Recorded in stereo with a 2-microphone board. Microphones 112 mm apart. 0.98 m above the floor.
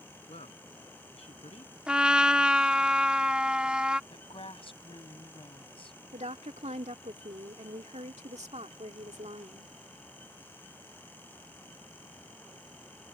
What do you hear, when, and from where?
0.3 s a man speaking: 65° left (ahead or behind)
1.9 s a trumpet: 10° right (ahead or behind)
4.1 s a woman speaking: 55° left (ahead or behind)
6.1 s a woman speaking: 85° right